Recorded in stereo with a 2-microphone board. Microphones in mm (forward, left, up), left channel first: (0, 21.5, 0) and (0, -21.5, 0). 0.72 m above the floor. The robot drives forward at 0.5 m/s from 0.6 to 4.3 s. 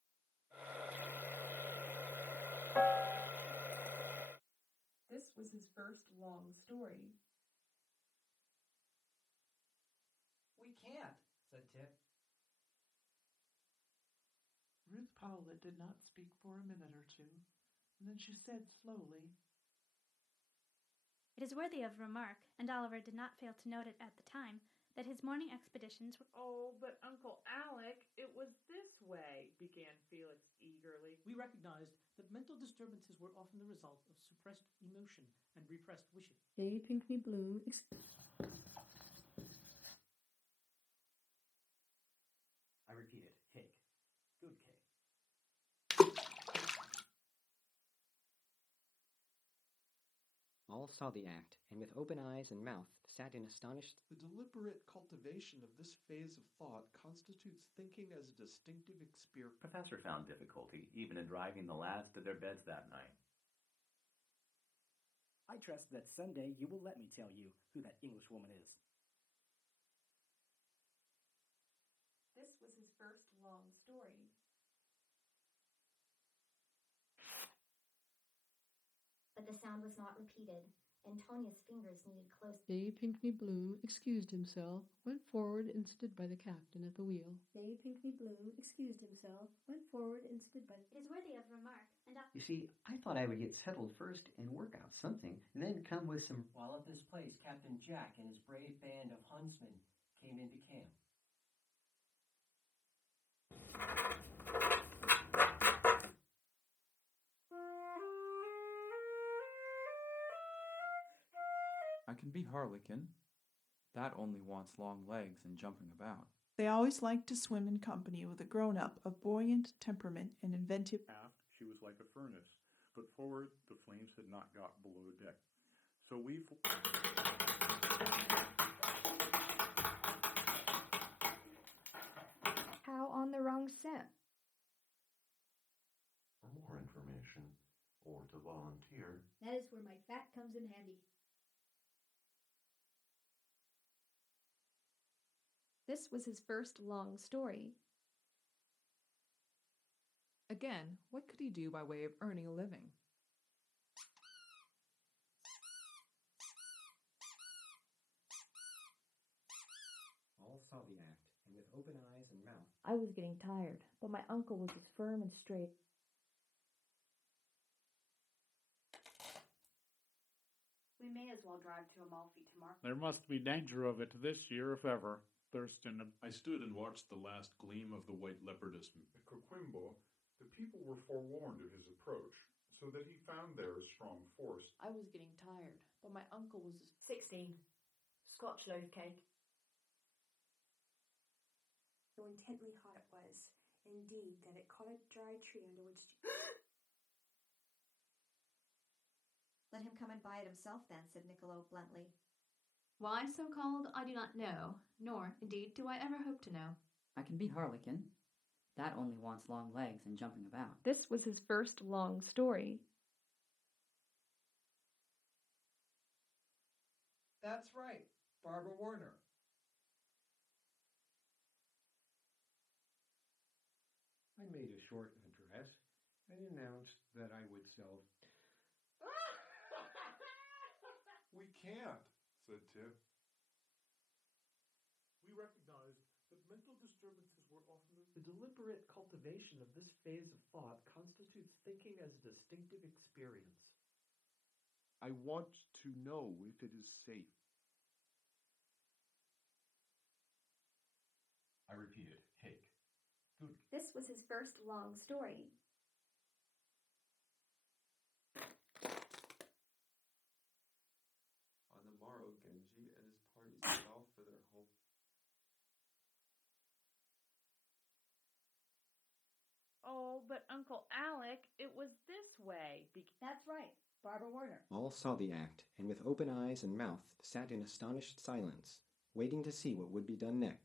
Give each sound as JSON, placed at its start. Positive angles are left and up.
{"t": 2.8, "sound": "a piano", "side_deg": 15, "distance_m": 0.9}
{"t": 5.1, "sound": "a woman speaking", "side_deg": -70, "distance_m": 3.0}
{"t": 10.6, "sound": "a man speaking", "side_deg": -5, "distance_m": 3.0}
{"t": 14.9, "sound": "a woman speaking", "side_deg": -25, "distance_m": 1.6}
{"t": 21.4, "sound": "a woman speaking", "side_deg": 0, "distance_m": 0.7}
{"t": 26.3, "sound": "a woman speaking", "side_deg": 40, "distance_m": 1.3}
{"t": 31.2, "sound": "a man speaking", "side_deg": 15, "distance_m": 1.2}
{"t": 36.6, "sound": "a woman speaking", "side_deg": 50, "distance_m": 0.8}
{"t": 37.9, "sound": "writing", "side_deg": -35, "distance_m": 1.2}
{"t": 42.9, "sound": "a man speaking", "side_deg": -60, "distance_m": 2.0}
{"t": 45.9, "sound": "a splash", "side_deg": 15, "distance_m": 0.6}
{"t": 50.7, "sound": "a man speaking", "side_deg": -20, "distance_m": 0.5}
{"t": 54.1, "sound": "a man speaking", "side_deg": -10, "distance_m": 1.0}
{"t": 59.6, "sound": "a man speaking", "side_deg": -45, "distance_m": 1.4}
{"t": 65.5, "sound": "a man speaking", "side_deg": 55, "distance_m": 0.8}
{"t": 72.3, "sound": "a woman speaking", "side_deg": -60, "distance_m": 4.0}
{"t": 77.2, "sound": "a whoosh", "side_deg": -30, "distance_m": 0.7}
{"t": 79.4, "sound": "a woman speaking", "side_deg": -20, "distance_m": 3.5}
{"t": 82.7, "sound": "a woman speaking", "side_deg": -20, "distance_m": 0.6}
{"t": 87.5, "sound": "a woman speaking", "side_deg": -55, "distance_m": 1.6}
{"t": 90.9, "sound": "a woman speaking", "side_deg": 0, "distance_m": 1.9}
{"t": 92.3, "sound": "a man speaking", "side_deg": 30, "distance_m": 1.4}
{"t": 96.5, "sound": "a man speaking", "side_deg": -50, "distance_m": 4.5}
{"t": 103.5, "sound": "writing", "side_deg": 40, "distance_m": 0.8}
{"t": 107.5, "sound": "a flute", "side_deg": -55, "distance_m": 1.5}
{"t": 112.1, "sound": "a man speaking", "side_deg": -5, "distance_m": 0.8}
{"t": 116.6, "sound": "a woman speaking", "side_deg": 5, "distance_m": 0.6}
{"t": 121.1, "sound": "a man speaking", "side_deg": -60, "distance_m": 1.0}
{"t": 126.6, "sound": "tapping", "side_deg": 30, "distance_m": 2.0}
{"t": 132.8, "sound": "a woman speaking", "side_deg": -15, "distance_m": 0.8}
{"t": 136.4, "sound": "a man speaking", "side_deg": -40, "distance_m": 3.0}
{"t": 139.4, "sound": "a woman speaking", "side_deg": 10, "distance_m": 1.6}
{"t": 145.9, "sound": "a woman speaking", "side_deg": -5, "distance_m": 0.7}
{"t": 150.5, "sound": "a woman speaking", "side_deg": 0, "distance_m": 0.6}
{"t": 154.0, "sound": "a squeak", "side_deg": -20, "distance_m": 1.1}
{"t": 160.4, "sound": "a man speaking", "side_deg": -65, "distance_m": 4.0}
{"t": 162.8, "sound": "a woman speaking", "side_deg": -40, "distance_m": 0.6}
{"t": 164.7, "sound": "a pop", "side_deg": -75, "distance_m": 3.0}
{"t": 168.9, "sound": "a crack", "side_deg": -10, "distance_m": 3.5}
{"t": 171.0, "sound": "a woman speaking", "side_deg": -30, "distance_m": 3.5}
{"t": 172.8, "sound": "a man speaking", "side_deg": 40, "distance_m": 0.6}
{"t": 176.2, "sound": "a man speaking", "side_deg": 10, "distance_m": 1.4}
{"t": 179.1, "sound": "a man speaking", "side_deg": -55, "distance_m": 4.5}
{"t": 184.8, "sound": "a woman speaking", "side_deg": -10, "distance_m": 1.5}
{"t": 187.0, "sound": "a woman speaking", "side_deg": -35, "distance_m": 3.0}
{"t": 192.2, "sound": "a woman speaking", "side_deg": -65, "distance_m": 2.0}
{"t": 196.2, "sound": "a gasp", "side_deg": 50, "distance_m": 0.6}
{"t": 199.7, "sound": "a woman speaking", "side_deg": -5, "distance_m": 1.3}
{"t": 203.0, "sound": "a woman speaking", "side_deg": 15, "distance_m": 1.8}
{"t": 207.2, "sound": "a man speaking", "side_deg": 5, "distance_m": 1.1}
{"t": 210.8, "sound": "a woman speaking", "side_deg": 30, "distance_m": 0.6}
{"t": 217.4, "sound": "a woman speaking", "side_deg": -15, "distance_m": 3.5}
{"t": 224.4, "sound": "a man speaking", "side_deg": 40, "distance_m": 1.4}
{"t": 228.2, "sound": "laughter", "side_deg": -25, "distance_m": 3.0}
{"t": 231.3, "sound": "a man speaking", "side_deg": -5, "distance_m": 1.7}
{"t": 235.2, "sound": "a man speaking", "side_deg": -70, "distance_m": 3.0}
{"t": 238.2, "sound": "a man speaking", "side_deg": -40, "distance_m": 2.0}
{"t": 245.0, "sound": "a man speaking", "side_deg": 35, "distance_m": 0.5}
{"t": 251.7, "sound": "a man speaking", "side_deg": -30, "distance_m": 4.0}
{"t": 253.7, "sound": "a woman speaking", "side_deg": -60, "distance_m": 2.5}
{"t": 258.4, "sound": "footsteps", "side_deg": -35, "distance_m": 0.8}
{"t": 261.7, "sound": "a man speaking", "side_deg": -10, "distance_m": 3.0}
{"t": 263.6, "sound": "tearing paper", "side_deg": -75, "distance_m": 3.0}
{"t": 269.8, "sound": "a woman speaking", "side_deg": -30, "distance_m": 0.9}
{"t": 273.2, "sound": "a woman speaking", "side_deg": -25, "distance_m": 1.1}
{"t": 274.7, "sound": "a man speaking", "side_deg": 15, "distance_m": 0.7}